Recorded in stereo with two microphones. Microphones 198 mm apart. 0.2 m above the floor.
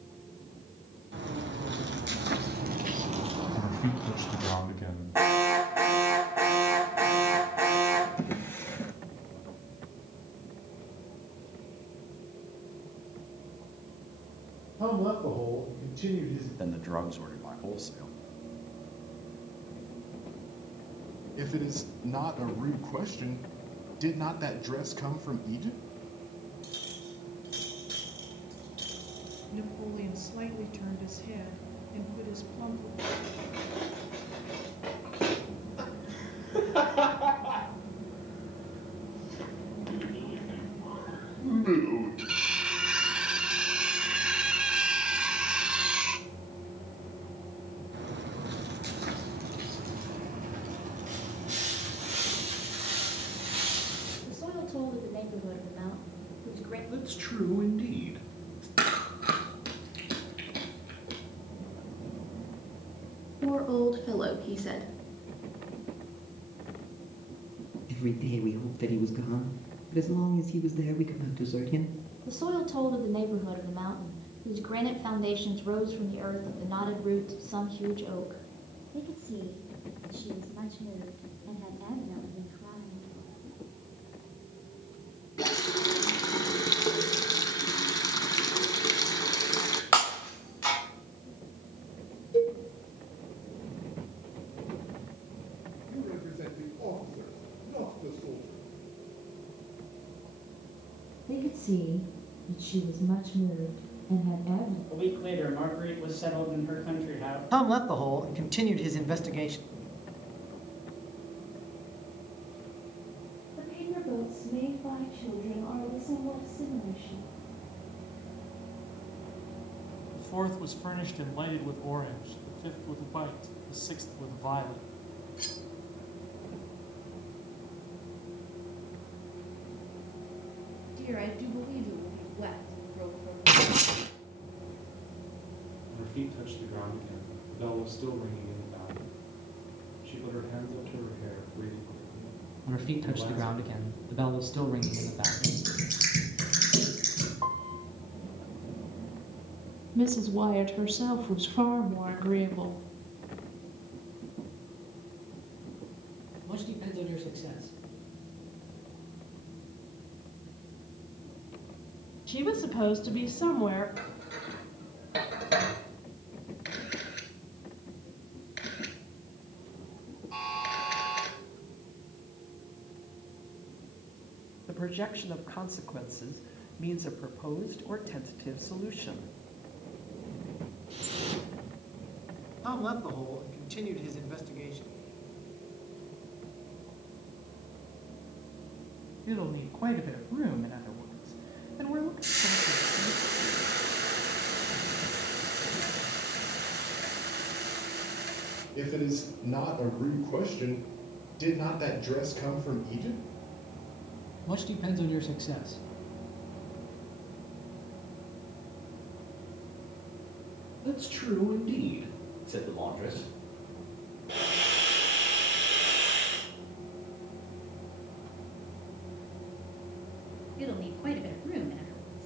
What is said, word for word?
On a feet touch the ground again. Tom left the hole and continued his... Then the drugs were to buy wholesale. If it is not a rude question, did not that dress come from Egypt? Napoleon slightly turned his head and put his plump... No. The soil told of the neighborhood of the mountain, which great... That's true indeed. Poor old fellow, he said. Every day we hoped that he was gone, but as long as he was there, we could not desert him. The soil told of the neighborhood of the mountain, whose granite foundations rose from the earth of the knotted roots of some huge oak. They could see that she was much moved and had evidently been crying. They could see that she was much moved and had evidence. A week later, Marguerite was settled in her country house. Tom left the hole and continued his investigation. The paper boats made by children are of a somewhat similar shape. The fourth was furnished and lighted with orange, the fifth with white, the sixth with violet. Dear, I do believe it will be wet, broke from her. Her feet touched the ground again. The bell was still ringing in the valley. She put her hands up to her hair, breathing quickly. When her feet touched the ground again, the bell was still ringing in the valley. Missus Wyatt herself was far more agreeable. Much depends on your success. She was supposed to be somewhere. The projection of consequences means a proposed or tentative solution. Tom left the hole and continued his investigation. It'll need quite a bit of room, in other words. And we're looking for... If it is not a rude question, did not that dress come from Egypt? Much depends on your success. That's true indeed, said the laundress. It'll need quite a bit of room in it.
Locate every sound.
1.1 s footsteps: 85° right, 2.5 m; by 4.6 s 5° left (ahead or behind), 2 m
3.6 s a man speaking: 20° left (ahead or behind), 1.6 m
5.2 s an alarm: 15° right (ahead or behind), 2.5 m
8.2 s a drawer: 10° left (ahead or behind), 1.0 m
14.8 s a man speaking: 20° right (ahead or behind), 4 m
16.6 s a man speaking: centre (ahead or behind), 1.1 m
21.4 s a man speaking: 20° right (ahead or behind), 1.1 m
26.6 s a clink: 65° right (ahead or behind), 3.5 m
29.5 s a woman speaking: 50° right (ahead or behind), 1.5 m
33.0 s a drawer: 5° left (ahead or behind), 4.5 m
35.5 s laughter: centre (ahead or behind), 4.5 m
42.2 s cutlery clinking: 5° right (ahead or behind), 0.6 m
47.9 s footsteps: 80° right, 1.8 m; by 54.2 s 30° right (ahead or behind), 4 m
54.3 s a woman speaking: 5° right (ahead or behind), 4.5 m
56.9 s a man speaking: 5° right (ahead or behind), 3 m
58.8 s chewing: 55° right (ahead or behind), 3 m
63.4 s a woman speaking: 5° left (ahead or behind), 2.5 m
67.9 s a man speaking: 35° left (ahead or behind), 2 m
72.3 s a woman speaking: 25° right (ahead or behind), 2 m
78.9 s a woman speaking: 15° right (ahead or behind), 1.9 m
85.4 s a running tap: 20° left (ahead or behind), 1.0 m
89.9 s breaking glass: 10° left (ahead or behind), 7 m
92.3 s a cowbell: 25° left (ahead or behind), 3 m
95.9 s a man speaking: 55° right (ahead or behind), 3 m
101.3 s a woman speaking: 10° right (ahead or behind), 2 m
104.9 s a man speaking: centre (ahead or behind), 7.5 m
107.5 s a man speaking: centre (ahead or behind), 1.2 m
113.6 s a woman speaking: 10° left (ahead or behind), 5.5 m
120.2 s a man speaking: 25° left (ahead or behind), 1.3 m
125.4 s cutlery clinking: 50° left (ahead or behind), 1.4 m
131.0 s a woman speaking: 45° right (ahead or behind), 3.5 m
133.5 s tearing paper: 40° right (ahead or behind), 0.6 m
135.9 s a man speaking: 35° right (ahead or behind), 6 m
142.7 s a man speaking: 25° right (ahead or behind), 1.8 m
144.8 s typing on a keyboard: 45° right (ahead or behind), 5.5 m
147.4 s a piano: 30° right (ahead or behind), 1.0 m
149.9 s a woman speaking: 35° right (ahead or behind), 1.7 m
156.5 s a man speaking: 30° right (ahead or behind), 2.0 m
162.3 s a woman speaking: 25° left (ahead or behind), 1.3 m
164.0 s dishes clattering: 80° right, 3.5 m
166.7 s a camera shutter: 70° left (ahead or behind), 2 m
170.3 s a buzzer: 5° right (ahead or behind), 9 m
174.7 s a man speaking: 10° left (ahead or behind), 1.1 m
180.9 s dripping: 35° right (ahead or behind), 2 m
182.6 s a man speaking: centre (ahead or behind), 1.7 m
189.3 s a woman speaking: 20° right (ahead or behind), 1.1 m
192.2 s frying: 65° right (ahead or behind), 1.3 m
198.8 s a man speaking: 25° left (ahead or behind), 4.5 m
204.5 s a man speaking: 25° left (ahead or behind), 1.2 m
210.8 s a man speaking: 30° right (ahead or behind), 5 m
214.3 s a hiss: 70° right (ahead or behind), 4 m
220.6 s a woman speaking: centre (ahead or behind), 4 m